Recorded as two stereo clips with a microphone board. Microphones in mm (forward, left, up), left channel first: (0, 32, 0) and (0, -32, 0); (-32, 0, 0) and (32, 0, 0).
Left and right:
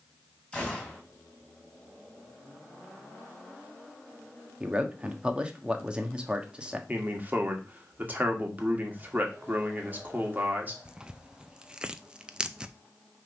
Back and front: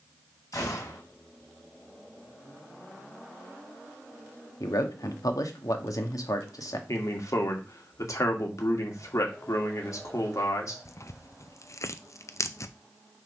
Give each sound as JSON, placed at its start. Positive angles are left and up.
{"t": 0.5, "sound": "a gunshot", "azimuth_deg": 165, "distance_m": 3.5}
{"t": 4.6, "sound": "a man speaking", "azimuth_deg": -165, "distance_m": 1.3}
{"t": 6.9, "sound": "a man speaking", "azimuth_deg": -150, "distance_m": 1.8}
{"t": 10.8, "sound": "tearing paper", "azimuth_deg": -165, "distance_m": 0.5}